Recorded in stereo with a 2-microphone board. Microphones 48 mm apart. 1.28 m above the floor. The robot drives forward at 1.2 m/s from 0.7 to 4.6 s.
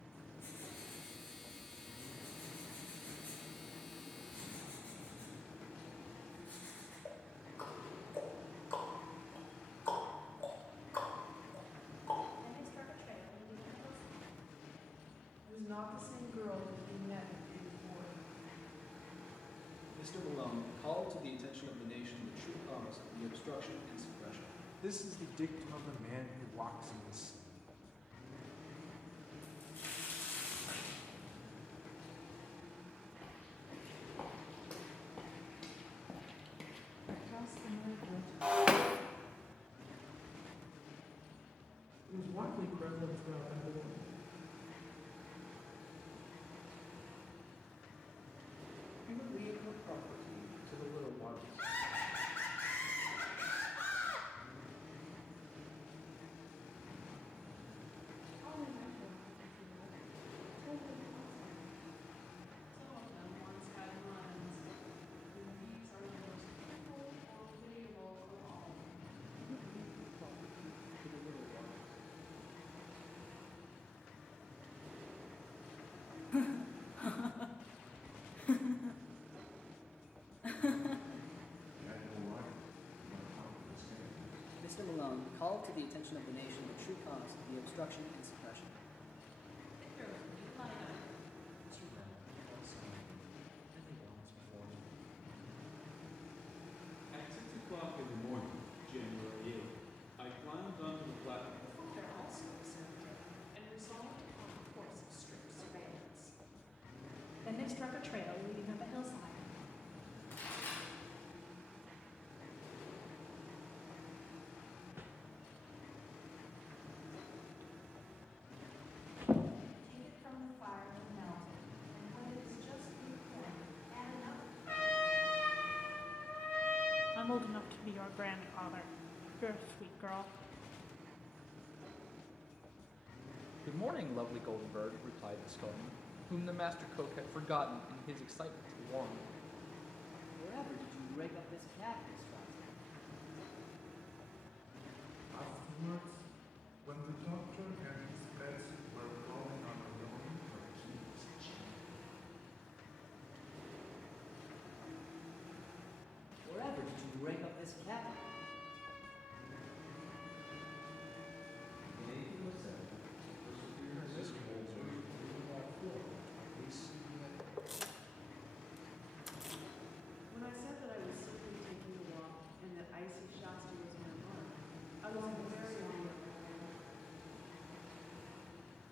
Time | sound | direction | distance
0.1 | writing | 90° left | 4.5 m
7.0 | ticking | 70° left (ahead or behind) | 2 m
12.4 | a woman speaking | 70° left (ahead or behind) | 2.5 m
15.5 | a woman speaking | 75° right (ahead or behind) | 3.5 m
19.9 | a man speaking | 25° left (ahead or behind) | 1.5 m
24.8 | a man speaking | 20° right (ahead or behind) | 0.9 m
29.4 | a crack | 65° left (ahead or behind) | 4.5 m
33.2 | footsteps | 50° left (ahead or behind) | 3.5 m
37.1 | a woman speaking | 65° left (ahead or behind) | 0.6 m
38.4 | breaking glass | 25° right (ahead or behind) | 0.5 m
42.1 | a woman speaking | 80° right | 1.5 m
49.1 | a woman speaking | 75° left (ahead or behind) | 2.0 m
51.6 | laughter | 65° left (ahead or behind) | 1.2 m
58.4 | a woman speaking | 50° right (ahead or behind) | 2 m
62.7 | a woman speaking | 50° left (ahead or behind) | 3.5 m
69.4 | a woman speaking | 20° left (ahead or behind) | 0.7 m
76.3 | laughter | 30° left (ahead or behind) | 0.7 m
81.8 | a man speaking | 70° right (ahead or behind) | 1.1 m
84.6 | a man speaking | 60° left (ahead or behind) | 0.8 m
89.8 | a woman speaking | 5° right (ahead or behind) | 1.6 m
91.6 | a man speaking | 75° right (ahead or behind) | 1.7 m
97.1 | a man speaking | 30° left (ahead or behind) | 1.1 m
101.6 | a woman speaking | centre (ahead or behind) | 3 m
107.5 | a woman speaking | 10° left (ahead or behind) | 1.0 m
110.3 | a pop | 65° left (ahead or behind) | 5.5 m
115.0 | a whoosh | 60° right (ahead or behind) | 0.6 m
119.8 | a woman speaking | 45° left (ahead or behind) | 3 m
124.7 | a trumpet | 70° left (ahead or behind) | 3.5 m
127.2 | a woman speaking | 40° left (ahead or behind) | 0.5 m
133.7 | a man speaking | 20° right (ahead or behind) | 0.5 m
140.4 | a man speaking | 40° left (ahead or behind) | 0.7 m
145.3 | a man speaking | 75° right (ahead or behind) | 3 m
150.5 | a man speaking | 25° left (ahead or behind) | 4.5 m
156.4 | a man speaking | 85° left | 1.5 m
158.1 | a trumpet | 5° right (ahead or behind) | 4.5 m
161.9 | a man speaking | 30° left (ahead or behind) | 4 m
163.9 | a man speaking | 5° left (ahead or behind) | 1.7 m
167.4 | keys jangling | 10° right (ahead or behind) | 0.6 m
170.3 | a woman speaking | 55° right (ahead or behind) | 2 m
175.1 | a woman speaking | 20° left (ahead or behind) | 4.5 m